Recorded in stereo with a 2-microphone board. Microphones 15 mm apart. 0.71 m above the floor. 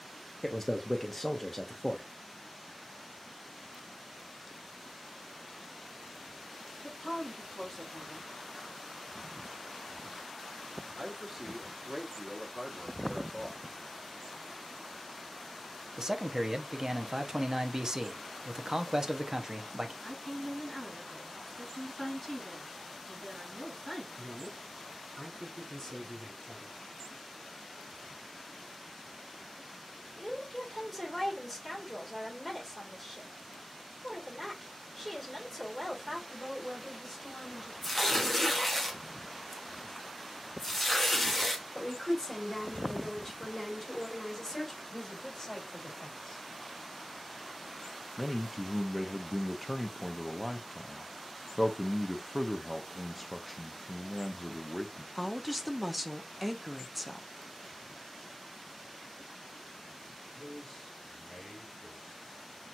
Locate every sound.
0.4 s a man speaking: 10° left (ahead or behind), 0.6 m
6.8 s a woman speaking: 15° left (ahead or behind), 1.3 m
11.0 s a man speaking: 5° right (ahead or behind), 1.2 m
16.0 s a man speaking: 35° right (ahead or behind), 0.6 m
20.0 s a woman speaking: 5° left (ahead or behind), 4 m
24.2 s a man speaking: 35° left (ahead or behind), 3.5 m
30.2 s a woman speaking: centre (ahead or behind), 2.5 m
36.3 s a woman speaking: 30° left (ahead or behind), 3 m
37.8 s tearing paper: 15° left (ahead or behind), 1.0 m
41.8 s a woman speaking: 25° left (ahead or behind), 2.5 m
44.9 s a man speaking: 30° left (ahead or behind), 3.5 m
48.2 s a man speaking: 5° left (ahead or behind), 0.6 m
55.1 s a woman speaking: centre (ahead or behind), 0.6 m
60.4 s a man speaking: 35° left (ahead or behind), 4 m